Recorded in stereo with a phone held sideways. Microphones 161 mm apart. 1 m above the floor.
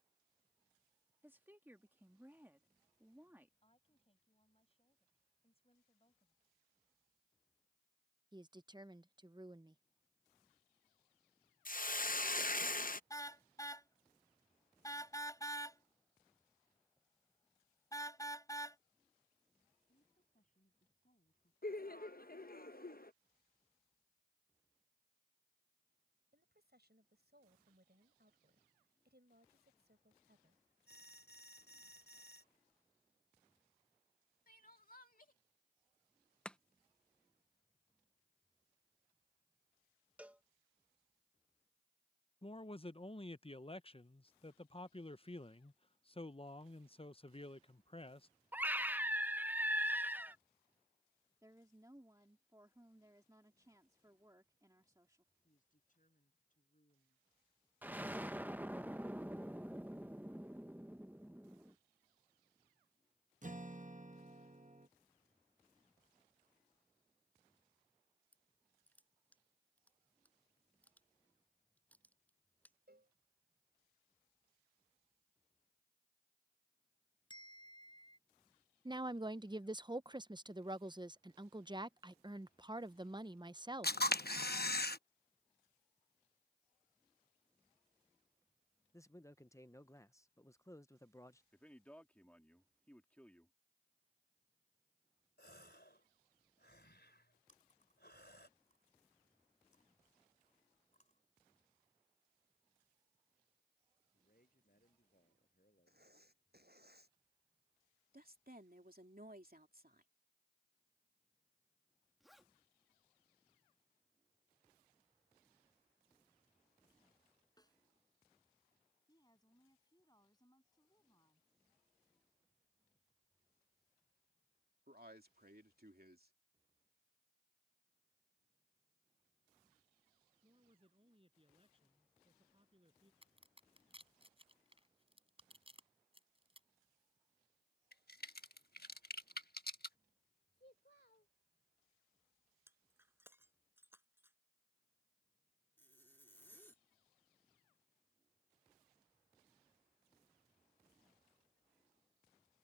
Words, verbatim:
His figure became red, white. I can take you on my shoulder and swim for both of us. He is determined to ruin me. In the procession of the soul from within and outward, it enlarges its circle ever. They don't love me. Nor was it only at the elections that the popular feeling, so long and so severely compressed, there is no one for whom there is not a chance for work in our social. He is determined to ruin me. Now I'm going to give this whole Christmas to the Ruggleses, and Uncle Jack, I earned part of the money myself. This window contained no glass, but was closed with a broad... If any dog came on you, he would kill you. Just then there was a noise outside. He has only a few dollars a month to live on. Her eyes prayed to his. Nor was it only at the election that the popular people...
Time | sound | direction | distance
1.2 | a woman speaking | 10° right (ahead or behind) | ?
3.6 | a woman speaking | 35° left (ahead or behind) | ?
8.3 | a woman speaking | 25° right (ahead or behind) | ?
11.7 | a hiss | 55° left (ahead or behind) | ?
13.1 | a car horn | 20° left (ahead or behind) | ?
19.9 | a woman speaking | 50° left (ahead or behind) | ?
21.6 | laughter | 60° left (ahead or behind) | ?
26.3 | a woman speaking | 80° right | ?
30.9 | an alarm | 85° left | ?
34.5 | crying | 60° left (ahead or behind) | ?
36.5 | chopping | 5° left (ahead or behind) | ?
40.2 | a cowbell | 10° right (ahead or behind) | ?
42.4 | a man speaking | 35° left (ahead or behind) | ?
48.5 | a scream | 10° right (ahead or behind) | ?
51.4 | a woman speaking | 20° right (ahead or behind) | ?
55.4 | a woman speaking | 55° left (ahead or behind) | ?
57.8 | an explosion | 10° right (ahead or behind) | ?
63.4 | a guitar | 50° right (ahead or behind) | ?
68.3 | crushing | 10° left (ahead or behind) | ?
72.9 | a cowbell | 75° right (ahead or behind) | ?
77.3 | a bell | 30° left (ahead or behind) | ?
78.8 | a woman speaking | 25° right (ahead or behind) | ?
83.8 | a camera shutter | 70° left (ahead or behind) | ?
88.9 | a man speaking | 20° left (ahead or behind) | ?
91.5 | a man speaking | 10° left (ahead or behind) | ?
95.4 | a gasp | 85° left | ?
97.5 | chewing | 50° left (ahead or behind) | ?
104.1 | a man speaking | 60° left (ahead or behind) | ?
105.9 | writing | 75° right (ahead or behind) | ?
108.1 | a woman speaking | 65° right (ahead or behind) | ?
112.2 | a zipper | centre (ahead or behind) | ?
117.6 | a snare drum | 25° left (ahead or behind) | ?
119.1 | a woman speaking | 25° left (ahead or behind) | ?
124.9 | a man speaking | 70° right (ahead or behind) | ?
130.4 | a man speaking | 35° right (ahead or behind) | ?
133.2 | a crack | 35° right (ahead or behind) | ?
137.9 | a crack | 70° left (ahead or behind) | ?
140.5 | a child speaking | 75° left (ahead or behind) | ?
142.7 | breaking glass | 15° right (ahead or behind) | ?
145.8 | a zipper | 10° left (ahead or behind) | ?